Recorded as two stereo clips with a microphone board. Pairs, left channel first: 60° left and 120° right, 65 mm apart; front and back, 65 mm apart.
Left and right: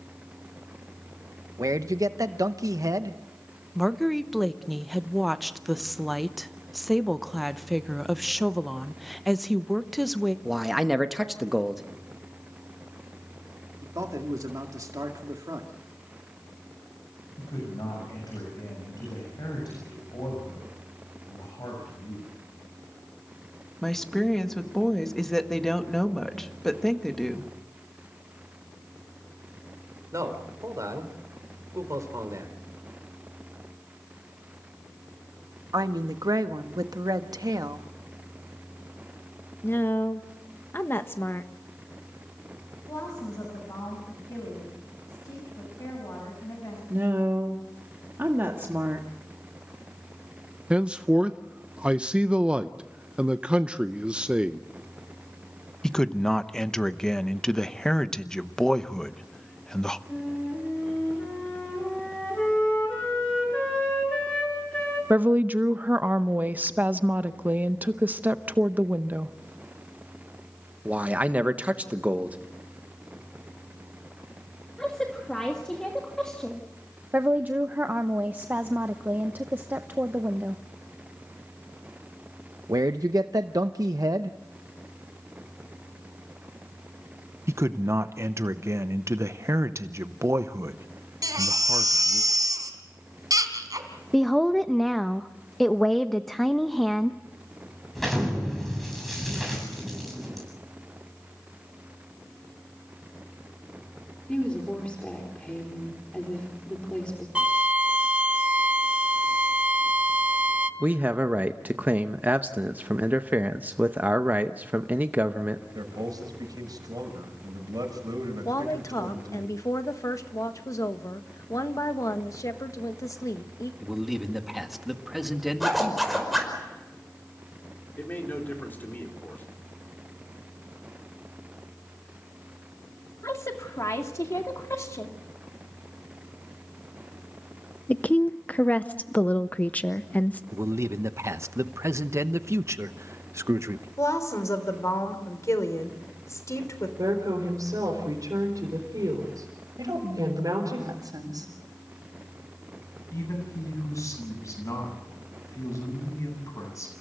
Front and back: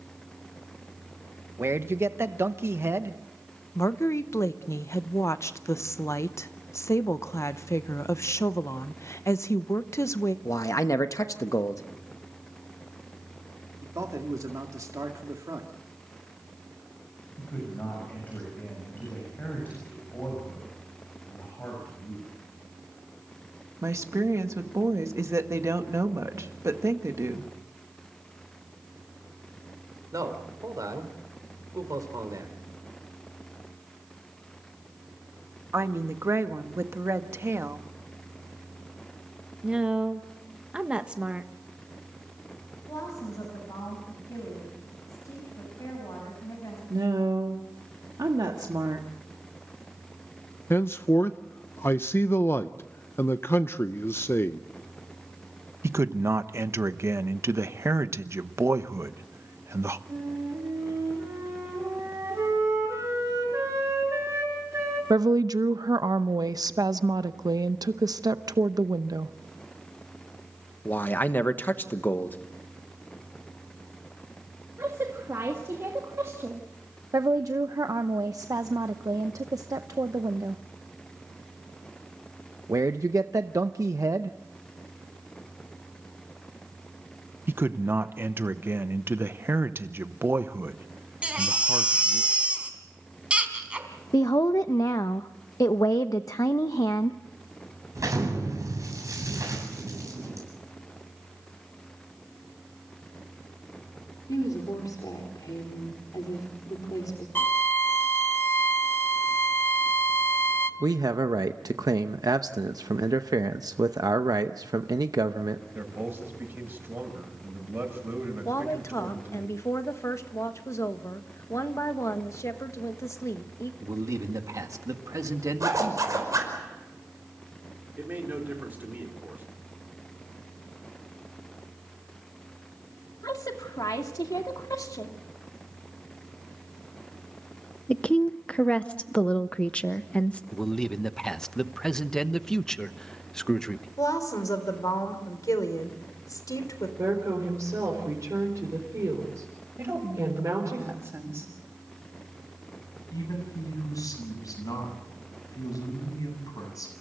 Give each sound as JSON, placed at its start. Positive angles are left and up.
{"t": 1.6, "sound": "a man speaking", "azimuth_deg": -135, "distance_m": 1.0}
{"t": 3.8, "sound": "a woman speaking", "azimuth_deg": -30, "distance_m": 0.8}
{"t": 10.4, "sound": "a man speaking", "azimuth_deg": -35, "distance_m": 0.9}
{"t": 13.8, "sound": "a man speaking", "azimuth_deg": -150, "distance_m": 2.0}
{"t": 17.4, "sound": "a man speaking", "azimuth_deg": 65, "distance_m": 7.5}
{"t": 23.8, "sound": "a woman speaking", "azimuth_deg": 145, "distance_m": 1.8}
{"t": 30.1, "sound": "a man speaking", "azimuth_deg": -155, "distance_m": 3.0}
{"t": 35.7, "sound": "a woman speaking", "azimuth_deg": -135, "distance_m": 1.3}
{"t": 39.6, "sound": "a woman speaking", "azimuth_deg": 110, "distance_m": 1.5}
{"t": 42.9, "sound": "a woman speaking", "azimuth_deg": 40, "distance_m": 7.0}
{"t": 46.9, "sound": "a woman speaking", "azimuth_deg": -175, "distance_m": 1.5}
{"t": 50.7, "sound": "a man speaking", "azimuth_deg": -50, "distance_m": 0.5}
{"t": 55.8, "sound": "a man speaking", "azimuth_deg": 140, "distance_m": 0.9}
{"t": 60.1, "sound": "a flute", "azimuth_deg": 135, "distance_m": 7.5}
{"t": 65.1, "sound": "a woman speaking", "azimuth_deg": 175, "distance_m": 0.7}
{"t": 70.8, "sound": "a man speaking", "azimuth_deg": -55, "distance_m": 1.2}
{"t": 74.8, "sound": "a woman speaking", "azimuth_deg": 140, "distance_m": 2.0}
{"t": 77.1, "sound": "a woman speaking", "azimuth_deg": -175, "distance_m": 0.8}
{"t": 82.7, "sound": "a man speaking", "azimuth_deg": -145, "distance_m": 0.6}
{"t": 87.5, "sound": "a man speaking", "azimuth_deg": -140, "distance_m": 0.8}
{"t": 91.2, "sound": "a baby crying", "azimuth_deg": -105, "distance_m": 2.5}
{"t": 94.1, "sound": "a woman speaking", "azimuth_deg": -25, "distance_m": 0.6}
{"t": 98.0, "sound": "an explosion", "azimuth_deg": 150, "distance_m": 7.5}
{"t": 104.3, "sound": "a woman speaking", "azimuth_deg": -10, "distance_m": 4.0}
{"t": 107.3, "sound": "a violin", "azimuth_deg": -50, "distance_m": 0.9}
{"t": 110.8, "sound": "a man speaking", "azimuth_deg": 175, "distance_m": 0.7}
{"t": 115.7, "sound": "a man speaking", "azimuth_deg": -125, "distance_m": 6.0}
{"t": 118.5, "sound": "a woman speaking", "azimuth_deg": 35, "distance_m": 1.5}
{"t": 123.8, "sound": "a man speaking", "azimuth_deg": 155, "distance_m": 1.9}
{"t": 125.6, "sound": "a zipper", "azimuth_deg": 150, "distance_m": 5.0}
{"t": 128.0, "sound": "a man speaking", "azimuth_deg": 120, "distance_m": 4.0}
{"t": 133.2, "sound": "a woman speaking", "azimuth_deg": 20, "distance_m": 2.0}
{"t": 137.9, "sound": "a woman speaking", "azimuth_deg": 40, "distance_m": 0.6}
{"t": 140.5, "sound": "a man speaking", "azimuth_deg": -80, "distance_m": 0.8}
{"t": 144.0, "sound": "a woman speaking", "azimuth_deg": 25, "distance_m": 3.5}
{"t": 147.0, "sound": "a woman speaking", "azimuth_deg": -140, "distance_m": 4.5}
{"t": 149.8, "sound": "a woman speaking", "azimuth_deg": -130, "distance_m": 6.5}
{"t": 153.1, "sound": "a man speaking", "azimuth_deg": 25, "distance_m": 8.0}